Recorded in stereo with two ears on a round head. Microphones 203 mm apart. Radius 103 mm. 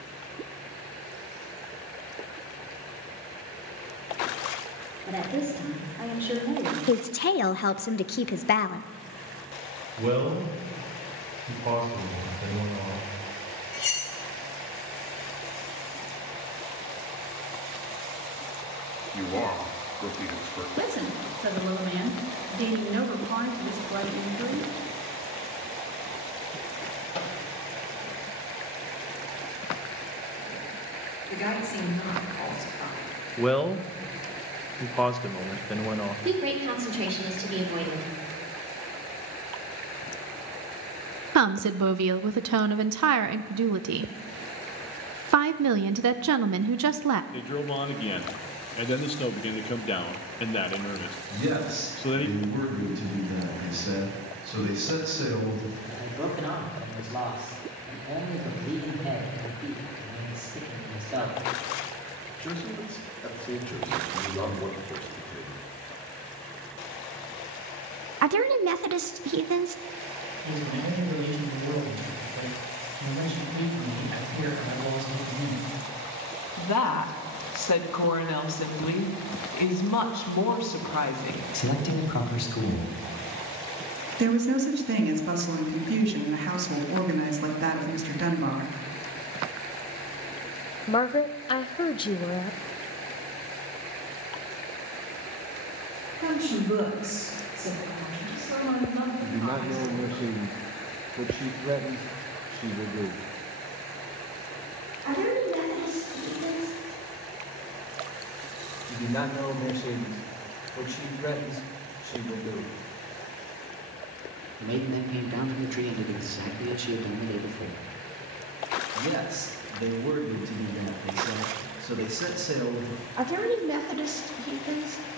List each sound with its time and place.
5.1 s a woman speaking: 10° right (ahead or behind), 3.5 m
6.9 s a woman speaking: 45° left (ahead or behind), 0.6 m
10.0 s a man speaking: 40° right (ahead or behind), 4.5 m
13.7 s cutlery clinking: 55° left (ahead or behind), 3.5 m
19.1 s a man speaking: 10° left (ahead or behind), 1.2 m
20.8 s a woman speaking: 55° right (ahead or behind), 2.5 m
27.1 s a microwave: 30° left (ahead or behind), 3.5 m
31.3 s a woman speaking: 45° left (ahead or behind), 4 m
33.4 s a man speaking: centre (ahead or behind), 0.9 m
36.2 s a woman speaking: 30° right (ahead or behind), 4.5 m
41.4 s a woman speaking: 70° right (ahead or behind), 0.5 m
47.3 s a man speaking: 25° left (ahead or behind), 0.9 m
51.3 s a man speaking: 55° right (ahead or behind), 6 m
55.9 s a man speaking: 10° right (ahead or behind), 4 m
62.3 s a man speaking: 5° left (ahead or behind), 3.5 m
68.2 s a woman speaking: 60° right (ahead or behind), 0.6 m
70.4 s a man speaking: 60° right (ahead or behind), 5 m
76.6 s a woman speaking: 80° left, 2 m
81.5 s a man speaking: 80° left, 2.5 m
84.2 s a woman speaking: 45° right (ahead or behind), 1.9 m
90.9 s a woman speaking: 20° left (ahead or behind), 0.5 m
96.2 s a woman speaking: 45° right (ahead or behind), 4 m
97.9 s a woman speaking: 75° right (ahead or behind), 4.5 m
99.2 s a man speaking: 20° right (ahead or behind), 1.0 m
105.0 s a woman speaking: 50° right (ahead or behind), 5 m
108.9 s a man speaking: 15° left (ahead or behind), 1.7 m
114.6 s a man speaking: 75° right (ahead or behind), 2.5 m
119.0 s a man speaking: 75° right (ahead or behind), 1.9 m
123.2 s a woman speaking: 20° right (ahead or behind), 2 m